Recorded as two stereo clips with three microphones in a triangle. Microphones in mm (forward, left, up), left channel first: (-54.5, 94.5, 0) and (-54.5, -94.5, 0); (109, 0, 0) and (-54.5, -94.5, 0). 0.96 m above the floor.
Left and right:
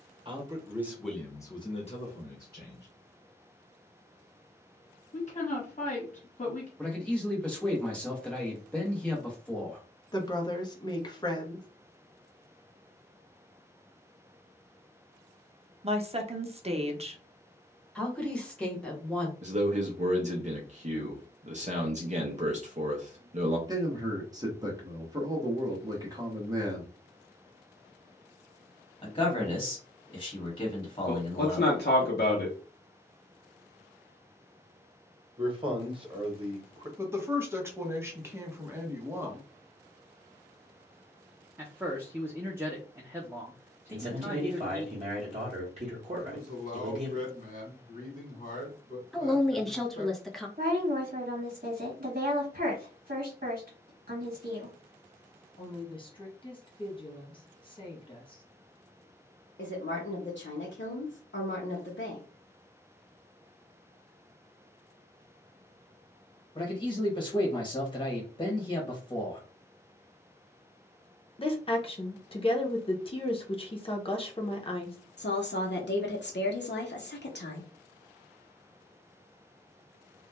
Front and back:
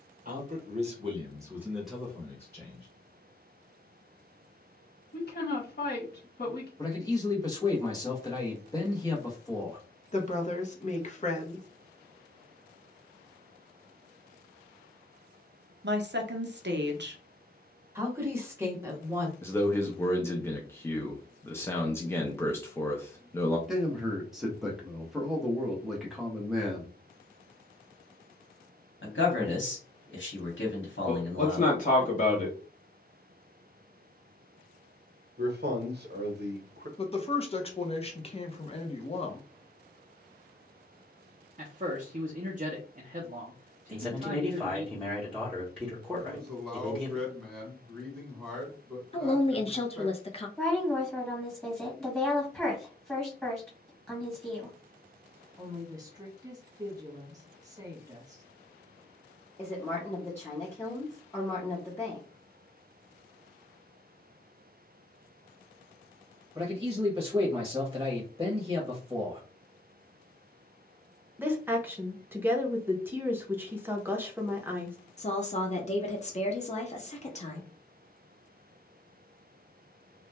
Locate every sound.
0.2 s a man speaking: 145° right, 1.0 m; by 2.9 s 95° left, 1.2 m
5.1 s a woman speaking: 45° left, 1.2 m
6.8 s a man speaking: 20° left, 0.8 m
10.1 s a woman speaking: 35° left, 0.6 m
15.8 s a woman speaking: 145° right, 0.6 m
17.9 s a woman speaking: 165° left, 0.8 m
19.4 s a man speaking: 45° right, 0.5 m
23.7 s a man speaking: 65° right, 0.8 m
29.0 s a man speaking: 30° left, 1.3 m
31.1 s a man speaking: 70° left, 0.7 m
35.4 s a man speaking: 150° right, 0.9 m
37.0 s a woman speaking: 20° right, 0.6 m
41.6 s a man speaking: 165° right, 0.5 m
43.9 s a man speaking: 55° right, 0.9 m
46.2 s a man speaking: 115° left, 1.3 m
49.1 s a woman speaking: 5° left, 0.5 m
50.6 s a woman speaking: 55° right, 1.2 m
55.6 s a woman speaking: 145° left, 1.0 m
59.6 s a woman speaking: 105° left, 0.7 m
66.5 s a man speaking: 145° left, 0.9 m
71.4 s a woman speaking: 135° left, 0.6 m
75.2 s a woman speaking: 80° left, 0.7 m